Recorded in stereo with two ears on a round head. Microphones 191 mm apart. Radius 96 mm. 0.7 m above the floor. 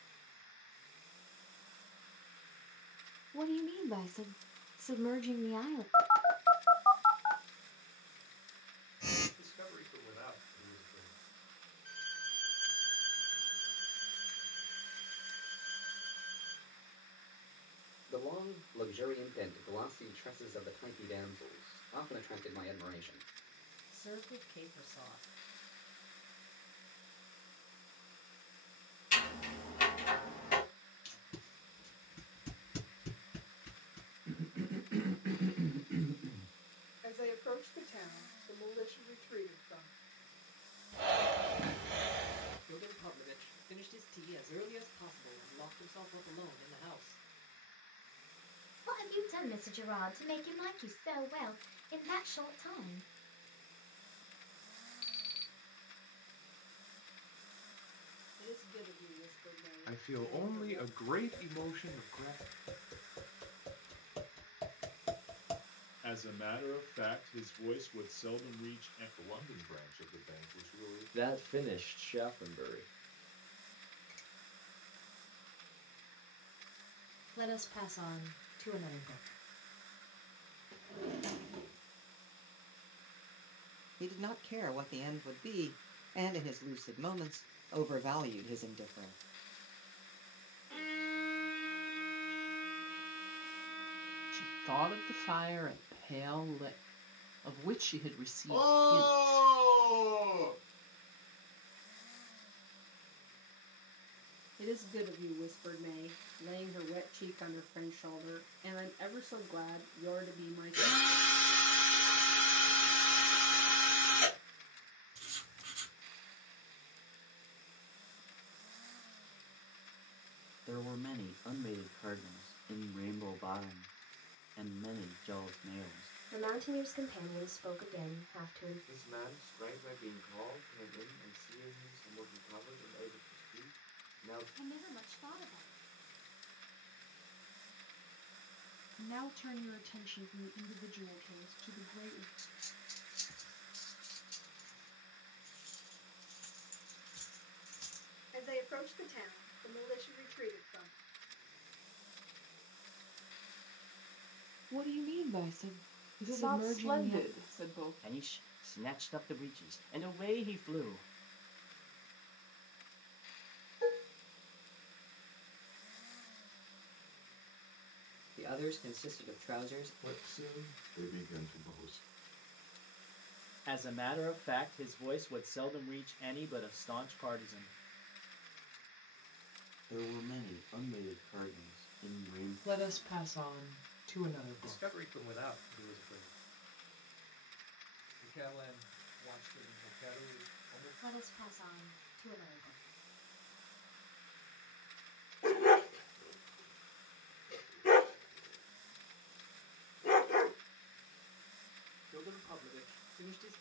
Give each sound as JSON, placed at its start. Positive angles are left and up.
{"t": 3.3, "sound": "a woman speaking", "side_deg": 5, "distance_m": 0.8}
{"t": 5.9, "sound": "a phone buzzing", "side_deg": 15, "distance_m": 0.7}
{"t": 9.4, "sound": "a man speaking", "side_deg": 35, "distance_m": 1.7}
{"t": 11.8, "sound": "a violin", "side_deg": 35, "distance_m": 2.0}
{"t": 18.1, "sound": "a man speaking", "side_deg": 40, "distance_m": 1.7}
{"t": 23.9, "sound": "a woman speaking", "side_deg": 50, "distance_m": 1.3}
{"t": 29.1, "sound": "scissors", "side_deg": 40, "distance_m": 0.9}
{"t": 31.1, "sound": "tape being pulled", "side_deg": 75, "distance_m": 2.0}
{"t": 34.3, "sound": "a cough", "side_deg": -40, "distance_m": 0.9}
{"t": 37.0, "sound": "a woman speaking", "side_deg": 60, "distance_m": 1.7}
{"t": 40.9, "sound": "breathing", "side_deg": -55, "distance_m": 0.7}
{"t": 42.7, "sound": "a man speaking", "side_deg": 35, "distance_m": 1.7}
{"t": 48.9, "sound": "a woman speaking", "side_deg": 40, "distance_m": 1.2}
{"t": 55.0, "sound": "an alarm clock", "side_deg": 85, "distance_m": 0.8}
{"t": 58.4, "sound": "a woman speaking", "side_deg": 25, "distance_m": 1.0}
{"t": 59.9, "sound": "a man speaking", "side_deg": 50, "distance_m": 0.8}
{"t": 61.3, "sound": "tapping", "side_deg": 30, "distance_m": 1.2}
{"t": 66.0, "sound": "a man speaking", "side_deg": 35, "distance_m": 1.0}
{"t": 69.2, "sound": "a man speaking", "side_deg": 40, "distance_m": 1.6}
{"t": 71.1, "sound": "a man speaking", "side_deg": -40, "distance_m": 0.6}
{"t": 74.1, "sound": "a finger snap", "side_deg": 15, "distance_m": 1.2}
{"t": 77.4, "sound": "a woman speaking", "side_deg": 55, "distance_m": 1.6}
{"t": 80.7, "sound": "a drawer", "side_deg": -30, "distance_m": 0.5}
{"t": 84.0, "sound": "a man speaking", "side_deg": -25, "distance_m": 0.5}
{"t": 90.7, "sound": "a violin", "side_deg": 5, "distance_m": 0.8}
{"t": 94.3, "sound": "a woman speaking", "side_deg": -10, "distance_m": 0.6}
{"t": 98.5, "sound": "a shout", "side_deg": 60, "distance_m": 1.2}
{"t": 104.6, "sound": "a woman speaking", "side_deg": -20, "distance_m": 0.8}
{"t": 110.7, "sound": "a drill", "side_deg": 35, "distance_m": 1.3}
{"t": 115.2, "sound": "writing", "side_deg": -30, "distance_m": 0.8}
{"t": 120.7, "sound": "a man speaking", "side_deg": 5, "distance_m": 0.8}
{"t": 126.3, "sound": "a woman speaking", "side_deg": -20, "distance_m": 1.2}
{"t": 128.9, "sound": "a man speaking", "side_deg": 10, "distance_m": 1.1}
{"t": 134.6, "sound": "a woman speaking", "side_deg": 15, "distance_m": 1.3}
{"t": 139.0, "sound": "a woman speaking", "side_deg": 55, "distance_m": 1.6}
{"t": 142.4, "sound": "a dropped coin", "side_deg": 5, "distance_m": 1.3}
{"t": 148.3, "sound": "a woman speaking", "side_deg": 60, "distance_m": 1.6}
{"t": 154.7, "sound": "a woman speaking", "side_deg": -30, "distance_m": 0.5}
{"t": 156.2, "sound": "a woman speaking", "side_deg": 10, "distance_m": 0.9}
{"t": 158.0, "sound": "a man speaking", "side_deg": 5, "distance_m": 0.7}
{"t": 163.8, "sound": "dishes clattering", "side_deg": 60, "distance_m": 0.9}
{"t": 168.4, "sound": "a man speaking", "side_deg": -20, "distance_m": 0.7}
{"t": 170.0, "sound": "a man speaking", "side_deg": 65, "distance_m": 1.4}
{"t": 173.7, "sound": "a man speaking", "side_deg": 10, "distance_m": 0.7}
{"t": 179.9, "sound": "a man speaking", "side_deg": 35, "distance_m": 1.2}
{"t": 182.7, "sound": "a woman speaking", "side_deg": 45, "distance_m": 1.4}
{"t": 184.6, "sound": "a man speaking", "side_deg": 55, "distance_m": 0.8}
{"t": 188.2, "sound": "a man speaking", "side_deg": 50, "distance_m": 1.1}
{"t": 191.0, "sound": "a woman speaking", "side_deg": 65, "distance_m": 1.9}
{"t": 195.4, "sound": "a dog barking", "side_deg": 40, "distance_m": 0.5}
{"t": 202.1, "sound": "a man speaking", "side_deg": -15, "distance_m": 1.1}